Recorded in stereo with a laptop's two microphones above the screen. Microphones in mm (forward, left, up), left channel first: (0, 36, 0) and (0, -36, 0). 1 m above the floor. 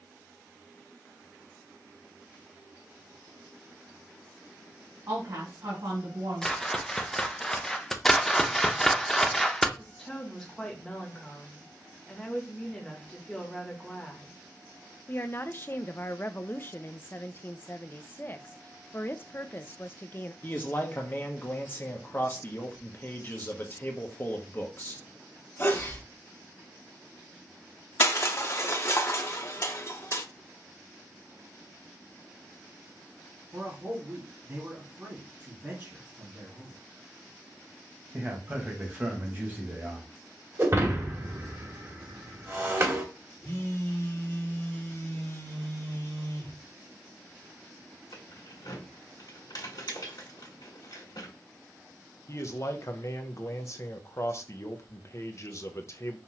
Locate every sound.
5.1 s a woman speaking: 65° right (ahead or behind), 2 m
6.4 s a whoosh: 5° left (ahead or behind), 0.5 m
8.1 s a whoosh: 5° left (ahead or behind), 0.7 m
9.8 s a woman speaking: 10° left (ahead or behind), 1.0 m
15.1 s a woman speaking: 30° left (ahead or behind), 0.5 m
20.4 s a man speaking: 35° left (ahead or behind), 1.0 m
25.6 s a sneeze: 35° left (ahead or behind), 1.8 m
28.0 s crushing: 40° left (ahead or behind), 0.6 m
33.5 s a man speaking: 30° right (ahead or behind), 1.9 m
38.1 s a man speaking: 25° right (ahead or behind), 1.1 m
40.6 s breaking glass: 40° right (ahead or behind), 1.7 m
43.4 s a phone buzzing: 50° left (ahead or behind), 1.5 m
48.1 s keys jangling: 70° left (ahead or behind), 1.8 m
52.3 s a man speaking: 45° left (ahead or behind), 0.7 m